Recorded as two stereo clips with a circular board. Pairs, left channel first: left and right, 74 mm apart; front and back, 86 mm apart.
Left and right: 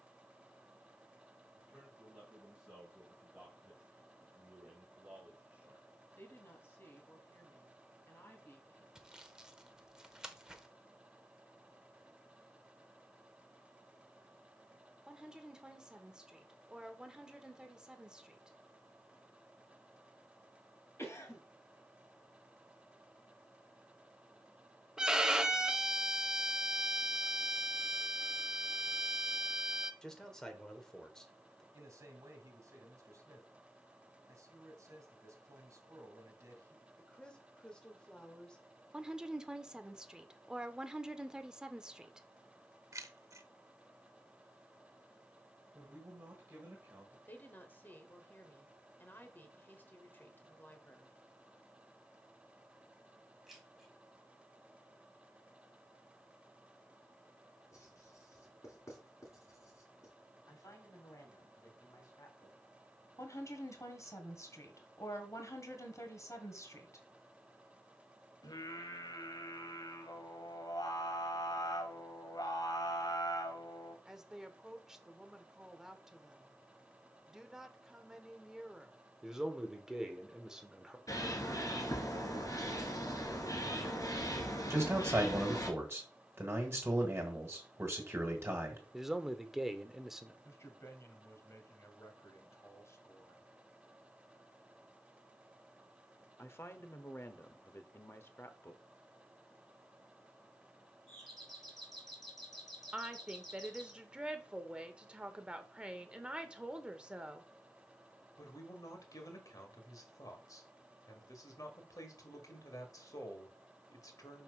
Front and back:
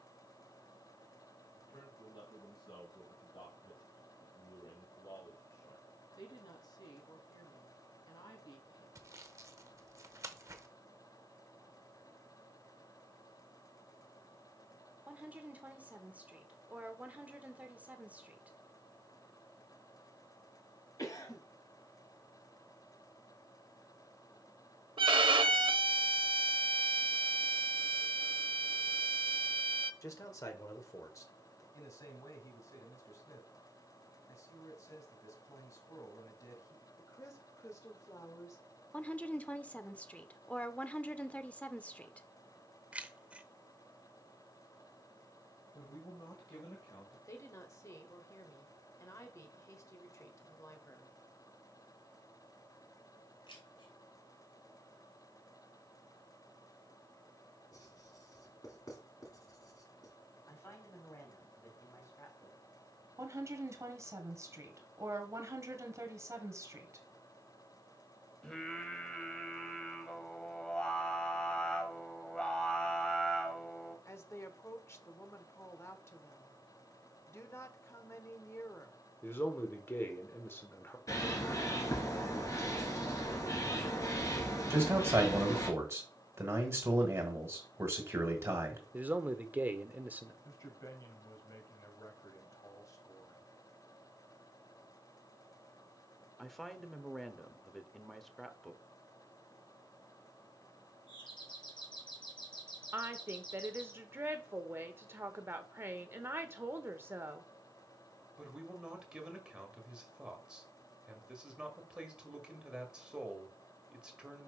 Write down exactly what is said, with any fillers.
Parents will not give themselves over to darkness and the reign of lawless shine. They did not see or hear me, and I beat them. one hundred twenty-seventh Street or one hundred thirty-seventh Street? Just outside one of the forts. In the same way, he would say to Mister Smith, I see where it says that this flying squirrel run a dead heat. The crisp crystal flowers. one hundred twenty-seventh Street or one hundred thirty-seventh Street? But we will not give an account. They did not see or hear me, and I beat hasty retreat to the library. I find a memorandum of it in my scrapbook. one hundred twenty-seventh Street or one hundred thirty-seventh Street? As they approached, the woman called out to them, do not come any nearer. It is only the gay and innocent in her. Just outside one of the forts, the nine stolen animals were securely tied. It is only the gay and innocent. Mister Benyon was making a record in tall scoring. I find a memorandum of it in my scrapbook. I think that it is a dreadful way to talk about praying, and I told her so. But we will not give an account of his thoughts, and this is not the place to look into that soul. It's turned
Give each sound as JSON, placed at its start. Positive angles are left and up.
{"t": 1.6, "sound": "a man speaking", "azimuth_deg": -5, "distance_m": 3.5}
{"t": 6.2, "sound": "a woman speaking", "azimuth_deg": 30, "distance_m": 3.0}
{"t": 8.9, "sound": "sawing", "azimuth_deg": -165, "distance_m": 0.9}
{"t": 15.1, "sound": "a woman speaking", "azimuth_deg": -150, "distance_m": 1.2}
{"t": 21.0, "sound": "a cough", "azimuth_deg": 40, "distance_m": 2.5}
{"t": 25.0, "sound": "a violin", "azimuth_deg": -170, "distance_m": 0.6}
{"t": 30.0, "sound": "a man speaking", "azimuth_deg": 10, "distance_m": 1.6}
{"t": 31.7, "sound": "a man speaking", "azimuth_deg": -45, "distance_m": 2.5}
{"t": 37.0, "sound": "a woman speaking", "azimuth_deg": 20, "distance_m": 1.3}
{"t": 38.9, "sound": "a woman speaking", "azimuth_deg": -35, "distance_m": 0.7}
{"t": 42.9, "sound": "keys jangling", "azimuth_deg": -110, "distance_m": 0.7}
{"t": 45.7, "sound": "a man speaking", "azimuth_deg": -35, "distance_m": 1.5}
{"t": 47.3, "sound": "a woman speaking", "azimuth_deg": 35, "distance_m": 1.6}
{"t": 53.5, "sound": "keys jangling", "azimuth_deg": -5, "distance_m": 2.0}
{"t": 57.7, "sound": "writing", "azimuth_deg": 40, "distance_m": 3.0}
{"t": 60.5, "sound": "a woman speaking", "azimuth_deg": 50, "distance_m": 3.0}
{"t": 63.2, "sound": "a woman speaking", "azimuth_deg": 130, "distance_m": 1.9}
{"t": 68.4, "sound": "singing", "azimuth_deg": 80, "distance_m": 1.4}
{"t": 74.0, "sound": "a woman speaking", "azimuth_deg": -15, "distance_m": 1.0}
{"t": 79.2, "sound": "a man speaking", "azimuth_deg": -20, "distance_m": 1.1}
{"t": 81.1, "sound": "a bird", "azimuth_deg": 50, "distance_m": 2.5}
{"t": 84.7, "sound": "a man speaking", "azimuth_deg": -135, "distance_m": 1.8}
{"t": 88.9, "sound": "a man speaking", "azimuth_deg": -165, "distance_m": 0.7}
{"t": 90.4, "sound": "a man speaking", "azimuth_deg": 40, "distance_m": 2.0}
{"t": 96.4, "sound": "a woman speaking", "azimuth_deg": 90, "distance_m": 0.9}
{"t": 101.1, "sound": "a doorbell", "azimuth_deg": 5, "distance_m": 4.0}
{"t": 102.9, "sound": "a woman speaking", "azimuth_deg": -155, "distance_m": 1.0}
{"t": 108.4, "sound": "a man speaking", "azimuth_deg": 105, "distance_m": 1.9}